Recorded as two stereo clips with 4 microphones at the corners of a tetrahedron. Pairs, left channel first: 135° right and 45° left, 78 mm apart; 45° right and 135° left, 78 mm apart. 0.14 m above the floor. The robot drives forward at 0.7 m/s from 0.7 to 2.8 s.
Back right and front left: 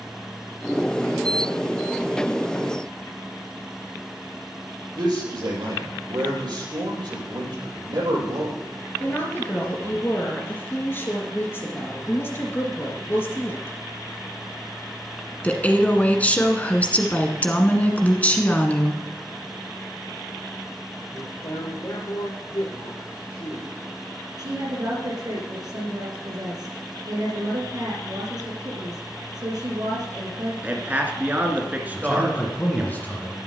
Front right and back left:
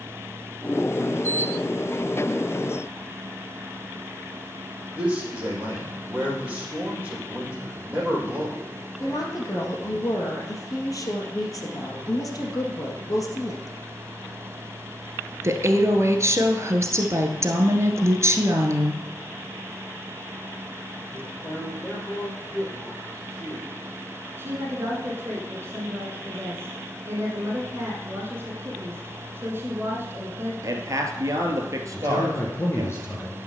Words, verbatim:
This is a land where the storms of winter never blow. We're not the girl that we were a few short weeks ago when Mister Goodwood was here. The eight oh eight Show, hosted by Dominic Luciano. She had a love for church with someone possessed, and as the mother cat watches her kittens, so she watched a hurt and passed beyond the fixed star.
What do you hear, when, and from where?
5.0 s a man speaking: 60° left, 5.5 m
9.0 s a woman speaking: 75° right, 2.5 m
15.4 s a woman speaking: 165° left, 1.5 m
21.1 s a man speaking: 100° right, 4.5 m
24.4 s a woman speaking: 75° left, 4.5 m
30.6 s a man speaking: 110° left, 2.0 m
31.9 s a man speaking: 80° right, 1.8 m